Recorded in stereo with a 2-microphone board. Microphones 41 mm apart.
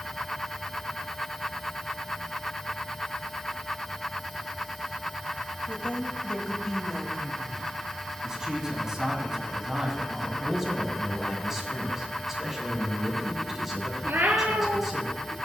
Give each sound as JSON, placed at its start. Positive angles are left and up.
{"t": 5.7, "sound": "a woman speaking", "side_deg": 40, "distance_m": 1.3}
{"t": 8.2, "sound": "a man speaking", "side_deg": -15, "distance_m": 2.5}
{"t": 10.1, "sound": "a man speaking", "side_deg": -10, "distance_m": 2.5}
{"t": 14.0, "sound": "a cat meowing", "side_deg": -80, "distance_m": 1.6}